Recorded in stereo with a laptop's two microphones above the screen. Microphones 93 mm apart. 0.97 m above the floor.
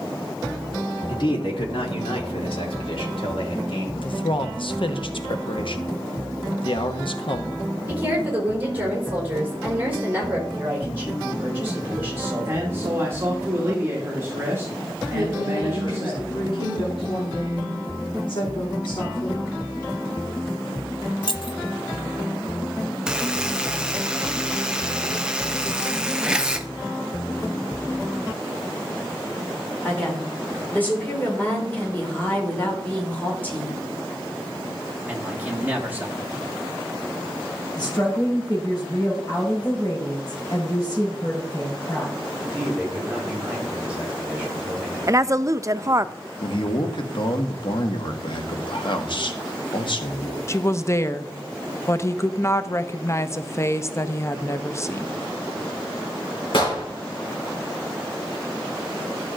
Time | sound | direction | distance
1.1 | a man speaking | 55° left (ahead or behind) | 2 m
4.0 | a man speaking | 65° left (ahead or behind) | 1.1 m
7.9 | a woman speaking | 20° right (ahead or behind) | 3.5 m
10.5 | a man speaking | 25° right (ahead or behind) | 5 m
12.5 | a man speaking | 25° right (ahead or behind) | 2.0 m
15.1 | a woman speaking | 65° left (ahead or behind) | 3 m
21.2 | keys jangling | 55° left (ahead or behind) | 0.9 m
23.1 | a buzzer | 10° right (ahead or behind) | 0.7 m
29.8 | a woman speaking | 20° left (ahead or behind) | 3 m
35.0 | a man speaking | 20° right (ahead or behind) | 1.7 m
37.8 | a woman speaking | 50° left (ahead or behind) | 4.5 m
42.4 | a man speaking | 15° right (ahead or behind) | 5 m
45.1 | a woman speaking | 35° right (ahead or behind) | 0.5 m
46.4 | a man speaking | 60° left (ahead or behind) | 1.5 m
50.5 | a woman speaking | 30° left (ahead or behind) | 0.7 m
56.5 | an explosion | 65° left (ahead or behind) | 3.5 m